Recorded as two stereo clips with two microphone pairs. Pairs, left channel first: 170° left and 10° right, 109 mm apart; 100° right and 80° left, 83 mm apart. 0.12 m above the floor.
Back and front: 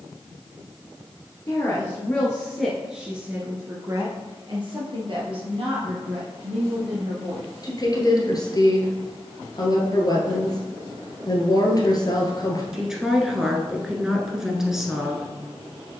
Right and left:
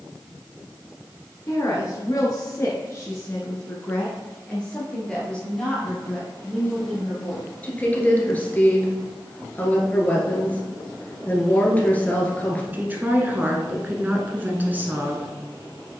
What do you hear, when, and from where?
1.5 s a woman speaking: 135° right, 1.8 m; by 7.5 s 5° right, 3.5 m
7.6 s a woman speaking: 160° right, 1.5 m
12.7 s a woman speaking: 65° left, 1.1 m